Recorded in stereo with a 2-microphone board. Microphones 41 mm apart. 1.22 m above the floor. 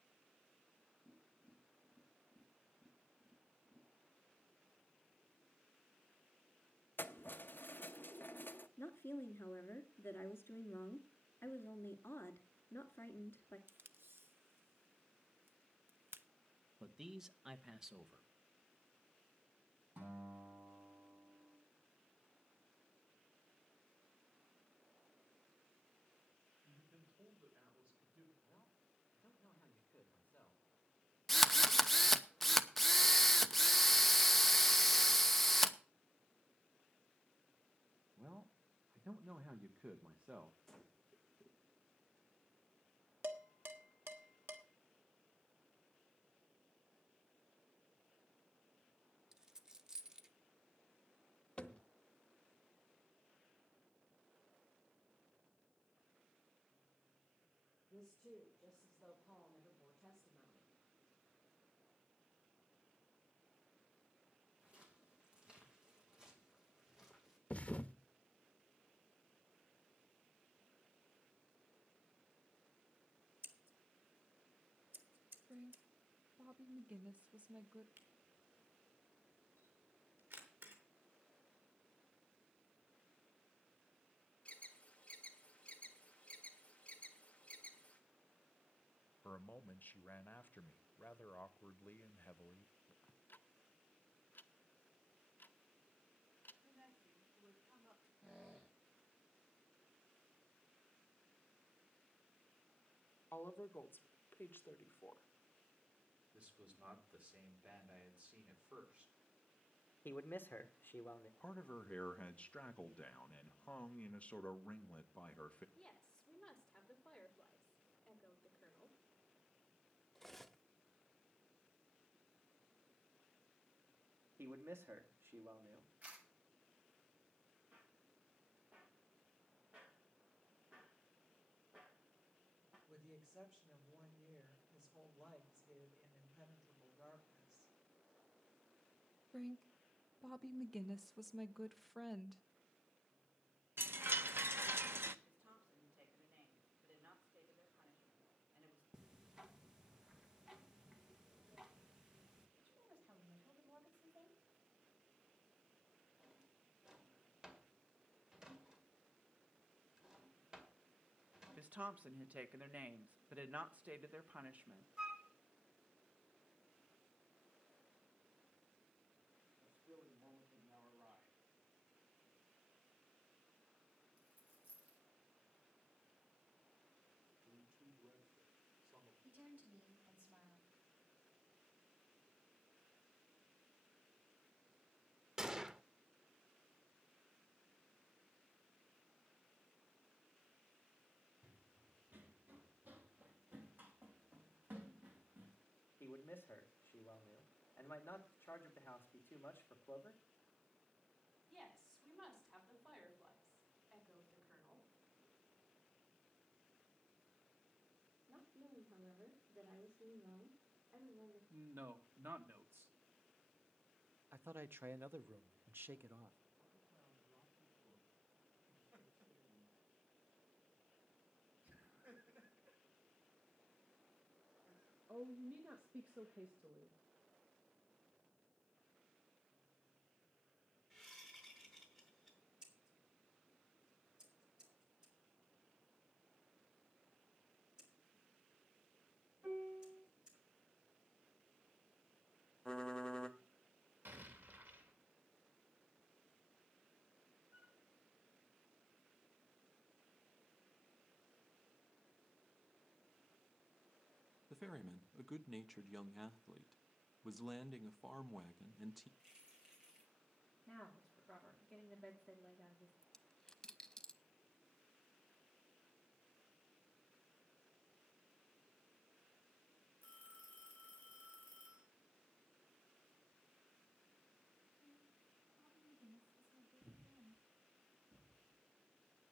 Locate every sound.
1.1 s tapping: 5° right (ahead or behind), 5.5 m
7.0 s keys jangling: 65° left (ahead or behind), 0.8 m
8.8 s a woman speaking: 90° left, 2 m
13.7 s tape being pulled: 65° right (ahead or behind), 0.6 m
16.8 s a man speaking: 10° right (ahead or behind), 0.9 m
20.0 s a guitar: 60° right (ahead or behind), 9.5 m
26.6 s a man speaking: 45° right (ahead or behind), 5.5 m
28.4 s a man speaking: 45° left (ahead or behind), 2.5 m
31.3 s a drill: 5° left (ahead or behind), 0.8 m
38.2 s a man speaking: 30° right (ahead or behind), 1.2 m
40.7 s breathing: 10° left (ahead or behind), 1.3 m
43.2 s dishes clattering: 75° right (ahead or behind), 1.7 m
49.3 s a dropped coin: 15° right (ahead or behind), 0.8 m
51.6 s a thud: 30° left (ahead or behind), 1.0 m
57.9 s a woman speaking: centre (ahead or behind), 4 m
64.6 s footsteps: 35° right (ahead or behind), 4 m; by 67.4 s 5° right (ahead or behind), 3.5 m
67.5 s a thud: 35° left (ahead or behind), 0.7 m
73.4 s scissors: 60° right (ahead or behind), 1.3 m
75.5 s a woman speaking: 35° right (ahead or behind), 1.1 m
78.0 s a camera shutter: 75° right (ahead or behind), 3.5 m
84.5 s an alarm: 35° left (ahead or behind), 1.8 m
89.2 s a man speaking: 50° left (ahead or behind), 0.8 m
93.0 s ticking: 60° left (ahead or behind), 0.6 m
96.6 s a woman speaking: 35° right (ahead or behind), 5 m
98.2 s a squeak: 15° right (ahead or behind), 7 m
103.3 s a woman speaking: 65° left (ahead or behind), 1.4 m
106.3 s a man speaking: 35° right (ahead or behind), 3 m
110.0 s a man speaking: 60° left (ahead or behind), 1.3 m
111.4 s a man speaking: 35° left (ahead or behind), 1.3 m
115.8 s a woman speaking: 15° left (ahead or behind), 3.5 m
120.2 s cutlery clinking: 5° left (ahead or behind), 0.6 m
124.4 s a man speaking: 85° right, 2.0 m
126.0 s a camera shutter: 45° right (ahead or behind), 8 m
127.7 s footsteps: 50° right (ahead or behind), 7 m; by 132.8 s 20° right (ahead or behind), 6.5 m
132.9 s a woman speaking: 15° right (ahead or behind), 4 m
139.3 s a woman speaking: centre (ahead or behind), 1.1 m
143.8 s a chime: 80° right, 0.7 m
145.2 s a woman speaking: 60° right (ahead or behind), 5.5 m
148.9 s ticking: 15° right (ahead or behind), 1.9 m
152.6 s a woman speaking: 45° right (ahead or behind), 7 m
156.2 s a drawer: 15° right (ahead or behind), 2 m
161.6 s a woman speaking: 40° right (ahead or behind), 1.1 m
165.0 s a flute: 20° right (ahead or behind), 1.2 m
169.6 s a man speaking: 50° right (ahead or behind), 9.5 m
174.2 s a dropped coin: 35° right (ahead or behind), 4 m
177.4 s a man speaking: 30° right (ahead or behind), 4.5 m
179.2 s a woman speaking: 50° right (ahead or behind), 10 m
185.4 s a gunshot: 20° right (ahead or behind), 0.6 m
191.4 s running footsteps: 45° right (ahead or behind), 1.7 m; by 195.6 s 55° right (ahead or behind), 4 m
196.0 s a man speaking: 70° left (ahead or behind), 2 m
201.5 s a woman speaking: 10° right (ahead or behind), 8 m
208.3 s a woman speaking: 40° right (ahead or behind), 3 m
211.5 s a man speaking: 80° right, 1.6 m
214.3 s a man speaking: 70° right (ahead or behind), 0.7 m
216.6 s a man speaking: 30° right (ahead or behind), 8 m
218.7 s laughter: 55° right (ahead or behind), 9.5 m
225.1 s a woman speaking: 40° right (ahead or behind), 1.6 m
230.9 s a whoosh: centre (ahead or behind), 6.5 m
232.6 s scissors: 20° right (ahead or behind), 3 m
239.4 s a piano: 60° right (ahead or behind), 7.5 m
242.7 s typing on a keyboard: 20° left (ahead or behind), 1.0 m
244.1 s an explosion: 75° right (ahead or behind), 2.5 m
247.5 s a flute: 70° right (ahead or behind), 5 m
254.5 s a man speaking: centre (ahead or behind), 0.8 m
259.2 s keys jangling: 15° right (ahead or behind), 5.5 m
260.7 s a woman speaking: 5° right (ahead or behind), 2.5 m
263.0 s a dropped coin: 15° left (ahead or behind), 0.7 m
270.0 s a phone ringing: 80° right, 3.5 m
274.8 s a woman speaking: 55° right (ahead or behind), 8.5 m
276.8 s breathing: 45° right (ahead or behind), 0.7 m